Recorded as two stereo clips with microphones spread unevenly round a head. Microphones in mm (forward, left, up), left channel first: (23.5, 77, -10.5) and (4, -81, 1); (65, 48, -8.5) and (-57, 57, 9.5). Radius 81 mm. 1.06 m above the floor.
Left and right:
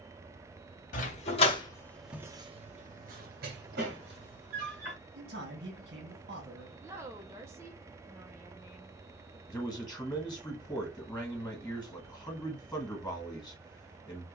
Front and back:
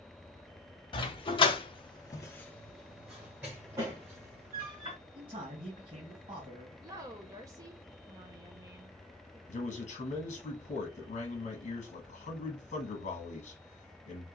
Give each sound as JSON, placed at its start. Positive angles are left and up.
{"t": 0.9, "sound": "a dog barking", "azimuth_deg": 45, "distance_m": 1.0}
{"t": 5.2, "sound": "a man speaking", "azimuth_deg": -125, "distance_m": 2.0}
{"t": 6.8, "sound": "a woman speaking", "azimuth_deg": -150, "distance_m": 0.5}
{"t": 9.5, "sound": "a man speaking", "azimuth_deg": 10, "distance_m": 1.1}